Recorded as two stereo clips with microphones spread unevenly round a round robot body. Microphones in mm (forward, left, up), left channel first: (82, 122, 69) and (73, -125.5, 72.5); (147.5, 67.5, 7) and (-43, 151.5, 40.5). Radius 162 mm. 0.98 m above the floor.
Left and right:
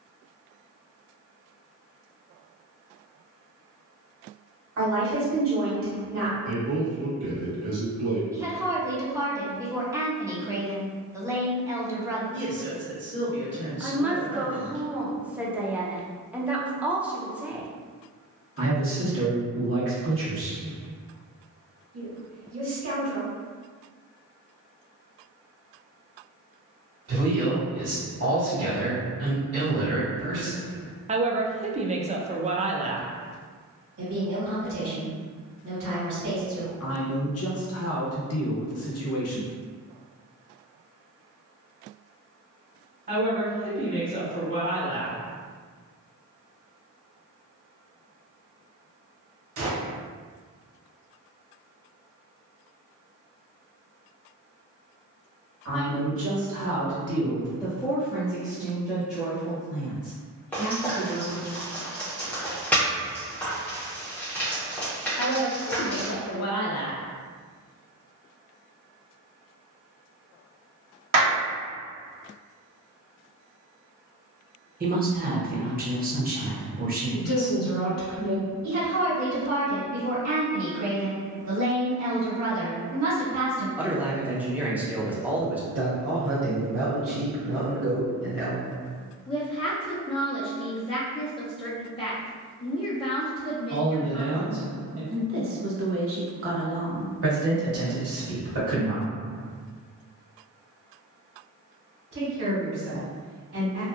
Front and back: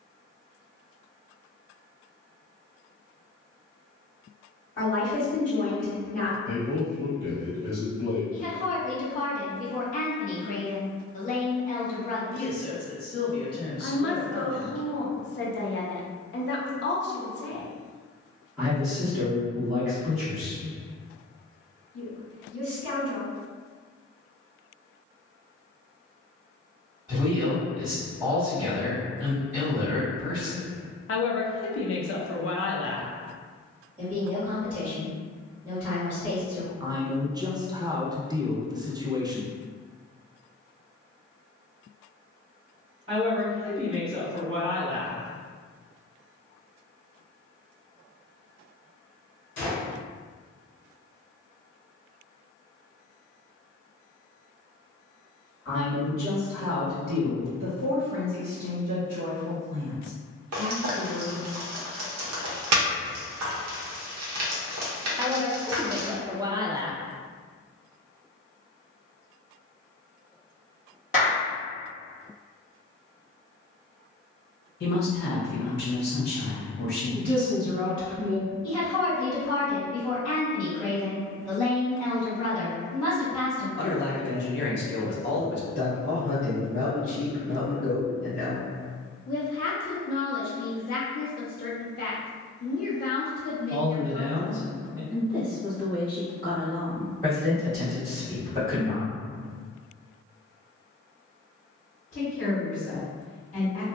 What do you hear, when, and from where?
4.8 s a woman speaking: 70° right, 1.7 m
6.5 s a man speaking: 105° right, 1.4 m
8.3 s a woman speaking: 15° right, 0.8 m
12.3 s a man speaking: 55° right, 1.6 m
13.8 s a woman speaking: 5° right, 0.7 m
18.6 s a man speaking: 110° right, 1.2 m
21.9 s a woman speaking: 115° right, 1.6 m
27.1 s a man speaking: 120° right, 1.6 m
31.1 s a woman speaking: 25° right, 0.6 m
34.0 s a woman speaking: 120° right, 1.5 m
36.8 s a man speaking: 80° left, 0.8 m
43.1 s a woman speaking: 130° right, 1.7 m
49.6 s a gunshot: 60° right, 1.5 m
55.6 s a man speaking: 75° right, 1.5 m
57.6 s a woman speaking: 170° right, 0.8 m
60.5 s frying: 170° left, 0.6 m
65.2 s a woman speaking: 80° left, 0.6 m
71.1 s a clap: 85° right, 1.3 m
74.8 s a man speaking: 40° right, 1.0 m
77.1 s a woman speaking: 130° left, 1.3 m
78.6 s a woman speaking: 115° right, 1.4 m
83.8 s a man speaking: 10° right, 0.8 m
85.8 s a man speaking: 70° right, 0.7 m
89.3 s a woman speaking: 20° left, 0.6 m
93.7 s a man speaking: 120° right, 1.2 m
95.1 s a woman speaking: 85° right, 0.8 m
97.2 s a man speaking: 95° right, 1.5 m
102.1 s a woman speaking: 75° right, 1.7 m